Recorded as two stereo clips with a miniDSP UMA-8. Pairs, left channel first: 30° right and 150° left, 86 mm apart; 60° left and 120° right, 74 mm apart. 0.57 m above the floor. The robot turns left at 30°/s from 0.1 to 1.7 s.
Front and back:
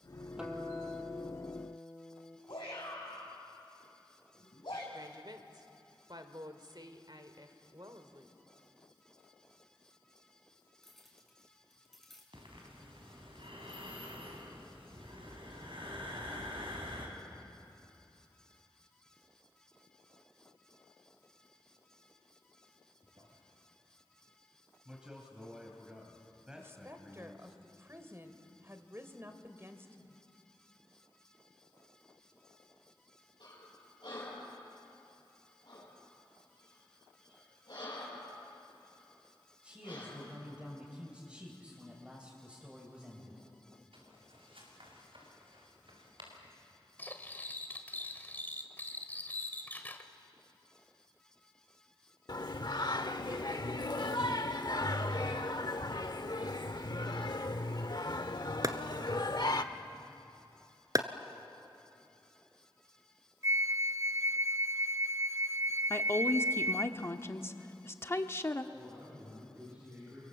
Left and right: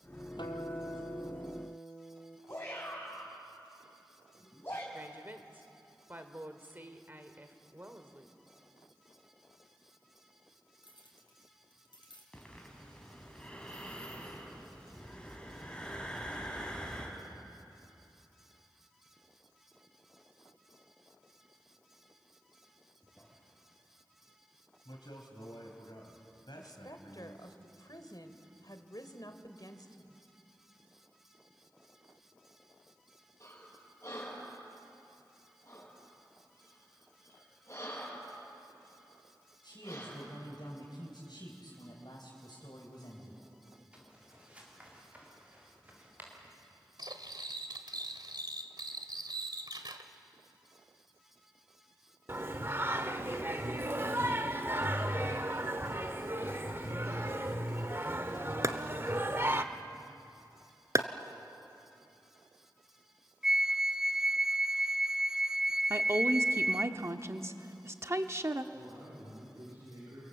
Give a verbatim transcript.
Strange Events by Lord C A F Wellesley. Much else though I have forgotten. That the spectre of the prison had risen up against him. Tears were running down the king's cheeks when at last the story was ended. I always keep my conscience as tight shut up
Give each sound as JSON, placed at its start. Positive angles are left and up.
{"t": 0.4, "sound": "a guitar", "azimuth_deg": 70, "distance_m": 2.5}
{"t": 2.5, "sound": "a shout", "azimuth_deg": 5, "distance_m": 3.5}
{"t": 4.9, "sound": "a woman speaking", "azimuth_deg": 180, "distance_m": 1.8}
{"t": 10.8, "sound": "keys jangling", "azimuth_deg": 55, "distance_m": 4.0}
{"t": 12.3, "sound": "breathing", "azimuth_deg": 135, "distance_m": 4.0}
{"t": 23.0, "sound": "a drawer", "azimuth_deg": 145, "distance_m": 8.5}
{"t": 24.9, "sound": "a man speaking", "azimuth_deg": 70, "distance_m": 2.5}
{"t": 26.6, "sound": "a woman speaking", "azimuth_deg": 90, "distance_m": 1.8}
{"t": 33.4, "sound": "breathing", "azimuth_deg": 5, "distance_m": 6.5}
{"t": 39.6, "sound": "a man speaking", "azimuth_deg": 70, "distance_m": 3.5}
{"t": 43.9, "sound": "footsteps", "azimuth_deg": 165, "distance_m": 8.0}
{"t": 47.0, "sound": "cutlery clinking", "azimuth_deg": -100, "distance_m": 1.4}
{"t": 52.3, "sound": "singing", "azimuth_deg": -65, "distance_m": 1.0}
{"t": 58.6, "sound": "chopping", "azimuth_deg": -165, "distance_m": 1.2}
{"t": 63.4, "sound": "a flute", "azimuth_deg": 165, "distance_m": 0.5}
{"t": 65.9, "sound": "a woman speaking", "azimuth_deg": -80, "distance_m": 1.1}
{"t": 68.7, "sound": "a man speaking", "azimuth_deg": -145, "distance_m": 9.0}